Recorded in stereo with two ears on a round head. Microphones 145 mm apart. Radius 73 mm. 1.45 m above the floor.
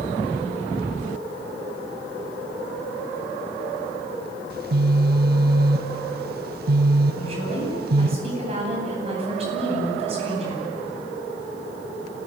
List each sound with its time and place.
4.5 s a phone buzzing: 65° right (ahead or behind), 0.8 m
7.2 s a woman speaking: 40° right (ahead or behind), 10 m